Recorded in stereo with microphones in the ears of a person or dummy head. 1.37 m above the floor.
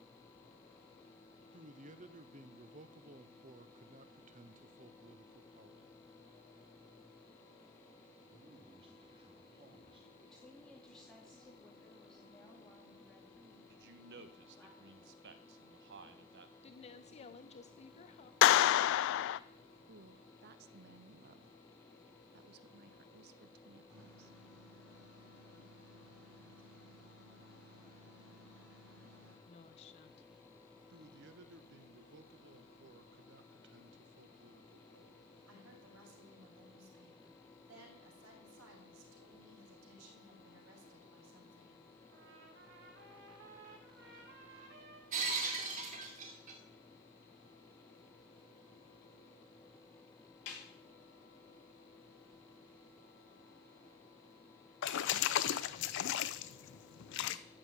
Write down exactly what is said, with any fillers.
Who, the editor being revocable and poor, could not pretend to full political power. Between the intersensitive wicker was a narrow line of red. Did you notice the green specks on the hide of that? Did Nancy Ellen just leave her house? Ooh, that's the man you love. That was what my heart whispered to me at once. No, it shan't. Who, the editor being revocable and poor, could not pretend to full political power. I heard the rustling of the newspaper. Then a sudden silence told me his attention had been arrested by something.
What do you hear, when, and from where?
1.5 s a man speaking: 35° right (ahead or behind), 0.8 m
8.3 s a man speaking: 35° right (ahead or behind), 2.5 m
10.2 s a woman speaking: 5° left (ahead or behind), 2.5 m
13.7 s a man speaking: 70° right (ahead or behind), 1.2 m
16.6 s a woman speaking: 40° left (ahead or behind), 1.1 m
18.4 s a clap: 75° left (ahead or behind), 0.5 m
19.9 s a woman speaking: 60° right (ahead or behind), 0.8 m
23.9 s a microwave: 85° right, 6.5 m
29.4 s a woman speaking: 35° left (ahead or behind), 1.5 m
30.9 s a man speaking: 65° right (ahead or behind), 1.6 m
35.5 s a woman speaking: 85° right, 6 m
42.1 s a trumpet: 60° right (ahead or behind), 2 m
45.1 s breaking glass: 45° right (ahead or behind), 2.5 m
50.5 s a snare drum: 60° left (ahead or behind), 6 m
54.8 s a splash: 70° left (ahead or behind), 0.7 m